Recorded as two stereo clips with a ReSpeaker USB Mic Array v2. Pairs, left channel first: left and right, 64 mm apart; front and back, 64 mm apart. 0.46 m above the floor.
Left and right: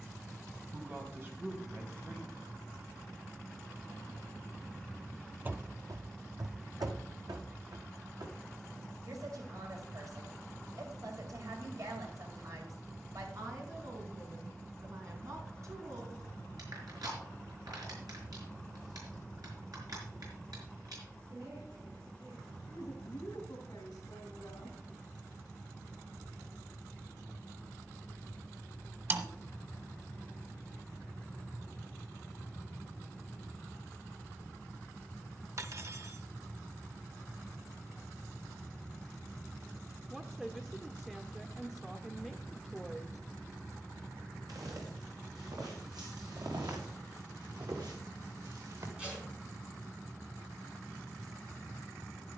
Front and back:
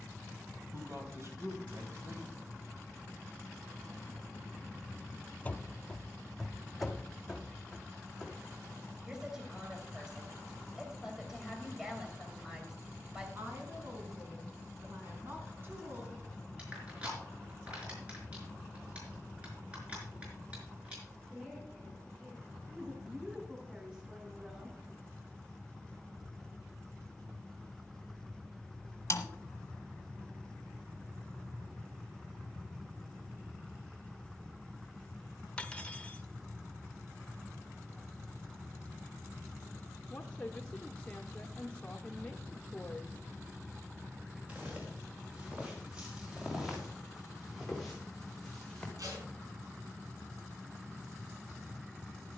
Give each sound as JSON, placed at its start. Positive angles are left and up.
{"t": 0.7, "sound": "a woman speaking", "azimuth_deg": -145, "distance_m": 3.0}
{"t": 5.5, "sound": "running footsteps", "azimuth_deg": -45, "distance_m": 0.5}
{"t": 9.1, "sound": "a woman speaking", "azimuth_deg": -100, "distance_m": 2.5}
{"t": 13.3, "sound": "a woman speaking", "azimuth_deg": -125, "distance_m": 3.5}
{"t": 16.6, "sound": "crushing", "azimuth_deg": -110, "distance_m": 5.0}
{"t": 21.3, "sound": "a woman speaking", "azimuth_deg": -100, "distance_m": 4.0}
{"t": 22.7, "sound": "a woman speaking", "azimuth_deg": 110, "distance_m": 2.5}
{"t": 29.1, "sound": "a snare drum", "azimuth_deg": -40, "distance_m": 1.1}
{"t": 35.6, "sound": "cutlery clinking", "azimuth_deg": -65, "distance_m": 0.6}
{"t": 40.1, "sound": "a woman speaking", "azimuth_deg": -35, "distance_m": 0.9}
{"t": 44.5, "sound": "footsteps", "azimuth_deg": -115, "distance_m": 4.0}
{"t": 49.0, "sound": "tape being pulled", "azimuth_deg": -165, "distance_m": 4.5}